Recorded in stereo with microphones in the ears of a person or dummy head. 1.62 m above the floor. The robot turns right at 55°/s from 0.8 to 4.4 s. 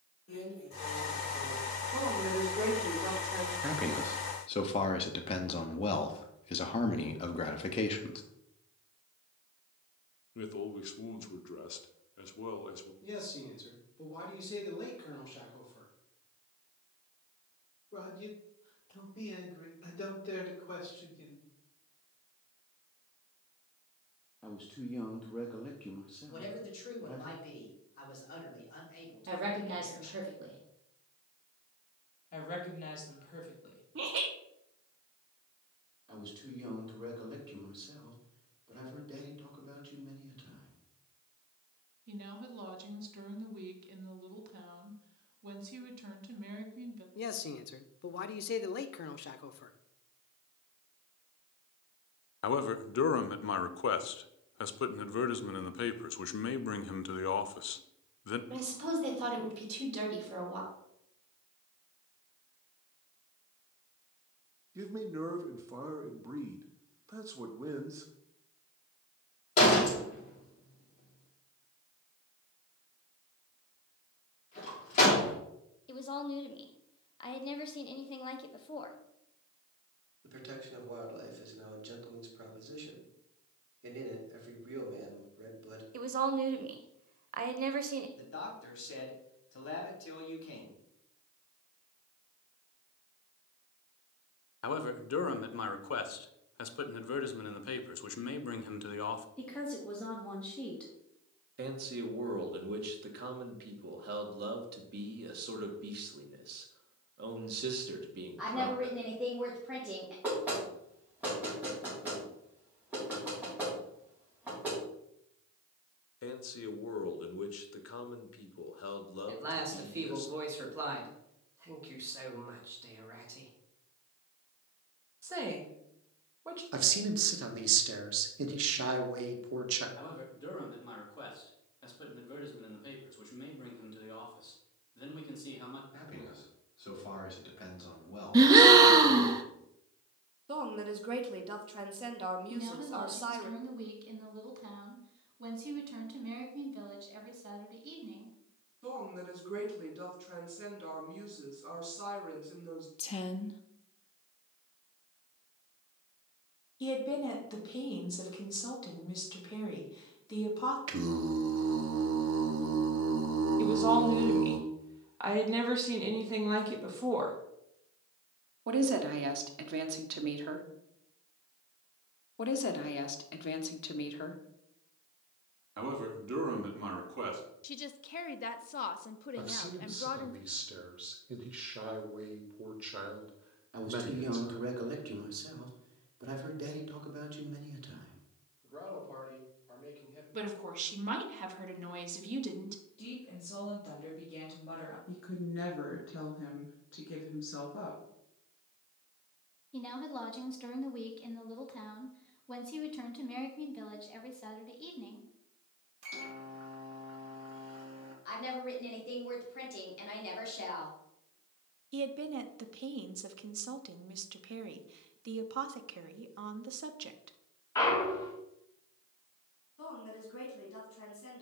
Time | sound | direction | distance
0.3 | a drawer | 135° left | 3 m
1.9 | a woman speaking | 80° right | 1.8 m
3.6 | a man speaking | 5° right | 0.7 m
10.3 | a man speaking | 70° left (ahead or behind) | 0.8 m
13.0 | a man speaking | 25° left (ahead or behind) | 2.5 m
17.9 | a man speaking | 40° left (ahead or behind) | 4 m
24.4 | a man speaking | 10° left (ahead or behind) | 0.8 m
26.3 | a man speaking | 50° left (ahead or behind) | 3 m
29.3 | a woman speaking | 65° right (ahead or behind) | 1.5 m
32.3 | a woman speaking | 50° left (ahead or behind) | 2 m
34.0 | laughter | 65° right (ahead or behind) | 1.0 m
36.1 | a man speaking | 25° right (ahead or behind) | 3.5 m
42.1 | a woman speaking | 50° right (ahead or behind) | 1.3 m
47.1 | a man speaking | 50° left (ahead or behind) | 0.5 m
52.4 | a man speaking | 65° left (ahead or behind) | 0.5 m
58.5 | a woman speaking | 35° right (ahead or behind) | 2.5 m
64.8 | a man speaking | 15° right (ahead or behind) | 0.6 m
69.6 | a door slam | 45° left (ahead or behind) | 3 m
75.9 | a woman speaking | 30° left (ahead or behind) | 0.9 m
80.2 | a man speaking | 55° right (ahead or behind) | 1.9 m
85.9 | a woman speaking | 50° right (ahead or behind) | 0.8 m
88.2 | a man speaking | 75° left (ahead or behind) | 2.5 m
94.6 | a man speaking | 80° left | 0.8 m
99.4 | a woman speaking | 10° left (ahead or behind) | 1.5 m
101.6 | a man speaking | 55° right (ahead or behind) | 1.2 m
108.4 | a woman speaking | centre (ahead or behind) | 1.7 m
110.2 | knocking | 10° right (ahead or behind) | 3 m
116.2 | a man speaking | 85° left | 0.9 m
119.3 | a man speaking | 15° right (ahead or behind) | 1.7 m
125.2 | a woman speaking | 15° right (ahead or behind) | 1.4 m
126.7 | a man speaking | 75° right (ahead or behind) | 1.0 m
130.0 | a man speaking | 25° left (ahead or behind) | 2 m
135.9 | a man speaking | 30° left (ahead or behind) | 3.5 m
138.3 | a gasp | 20° right (ahead or behind) | 0.7 m
140.5 | a woman speaking | 25° right (ahead or behind) | 1.1 m
142.5 | a woman speaking | 50° right (ahead or behind) | 2.5 m
148.8 | a woman speaking | 35° right (ahead or behind) | 4 m
153.0 | a woman speaking | 40° left (ahead or behind) | 0.5 m
156.8 | a woman speaking | 25° left (ahead or behind) | 1.9 m
160.9 | singing | 75° right (ahead or behind) | 1.0 m
163.6 | a woman speaking | 15° right (ahead or behind) | 1.3 m
168.7 | a woman speaking | 55° right (ahead or behind) | 0.7 m
172.4 | a woman speaking | 60° left (ahead or behind) | 0.9 m
175.8 | a man speaking | 60° right (ahead or behind) | 1.5 m
177.6 | a woman speaking | 50° left (ahead or behind) | 0.5 m
179.4 | a man speaking | 40° right (ahead or behind) | 0.6 m
183.7 | a man speaking | 80° right | 1.5 m
188.6 | a man speaking | 15° left (ahead or behind) | 3.5 m
190.3 | a woman speaking | 40° right (ahead or behind) | 1.1 m
193.0 | a woman speaking | 35° left (ahead or behind) | 1.9 m
195.1 | a woman speaking | 75° left (ahead or behind) | 1.8 m
199.7 | a woman speaking | 10° left (ahead or behind) | 1.3 m
206.0 | a microwave | 35° right (ahead or behind) | 2 m
208.2 | a woman speaking | 55° left (ahead or behind) | 1.6 m
211.9 | a woman speaking | 65° right (ahead or behind) | 0.7 m
217.8 | a clunk | 20° left (ahead or behind) | 1.6 m
219.8 | a woman speaking | 80° left | 2.5 m